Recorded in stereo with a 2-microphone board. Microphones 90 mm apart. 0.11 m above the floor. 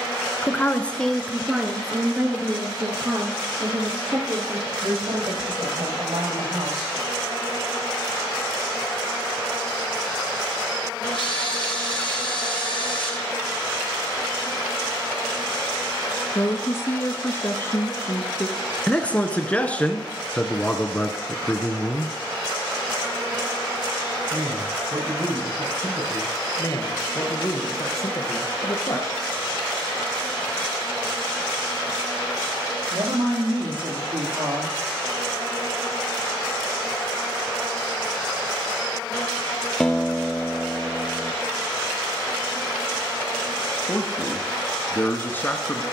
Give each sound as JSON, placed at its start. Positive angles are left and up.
{"t": 0.4, "sound": "a woman speaking", "side_deg": 30, "distance_m": 1.2}
{"t": 4.8, "sound": "a woman speaking", "side_deg": -70, "distance_m": 6.0}
{"t": 11.1, "sound": "a camera shutter", "side_deg": 65, "distance_m": 3.5}
{"t": 16.4, "sound": "a woman speaking", "side_deg": 30, "distance_m": 1.2}
{"t": 18.9, "sound": "a man speaking", "side_deg": 15, "distance_m": 1.1}
{"t": 24.3, "sound": "a man speaking", "side_deg": -60, "distance_m": 6.0}
{"t": 26.6, "sound": "a man speaking", "side_deg": 35, "distance_m": 3.0}
{"t": 32.9, "sound": "a woman speaking", "side_deg": -60, "distance_m": 3.0}
{"t": 39.8, "sound": "a guitar", "side_deg": 5, "distance_m": 0.9}
{"t": 43.9, "sound": "a man speaking", "side_deg": 25, "distance_m": 1.3}